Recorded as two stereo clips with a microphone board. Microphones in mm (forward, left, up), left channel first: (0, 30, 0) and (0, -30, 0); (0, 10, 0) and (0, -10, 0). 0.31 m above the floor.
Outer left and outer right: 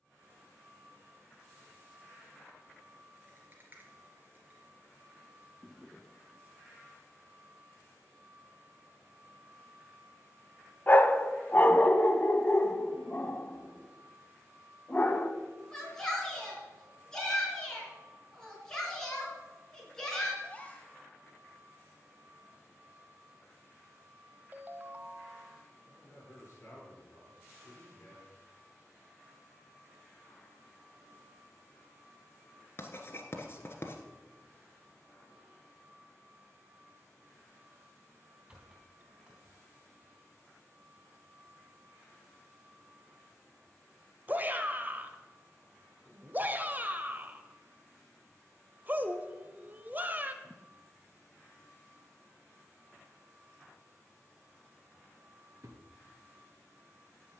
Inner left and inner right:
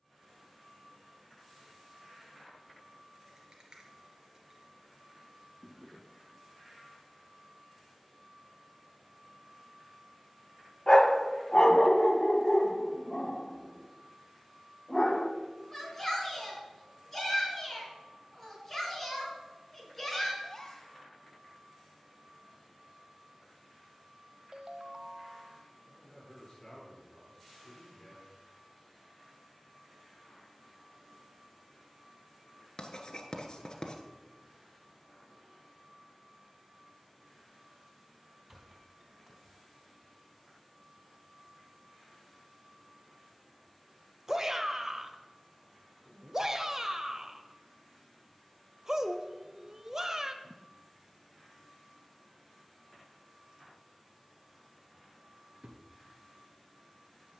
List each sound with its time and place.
3.3 s a rattle: 35° right (ahead or behind), 3.5 m
5.6 s a drawer: 5° left (ahead or behind), 0.9 m
10.9 s a dog barking: 35° left (ahead or behind), 0.8 m
15.7 s a shout: 10° left (ahead or behind), 4.5 m
20.4 s a gasp: 20° left (ahead or behind), 2.0 m
24.5 s a ringtone: 30° right (ahead or behind), 0.9 m
25.9 s a man speaking: 40° left (ahead or behind), 5 m
32.8 s writing: 40° left (ahead or behind), 1.5 m
38.5 s a squeak: 15° right (ahead or behind), 3 m
44.3 s a shout: 30° right (ahead or behind), 1.0 m
50.4 s a thud: 5° left (ahead or behind), 1.4 m
55.6 s a thud: 65° right (ahead or behind), 2.5 m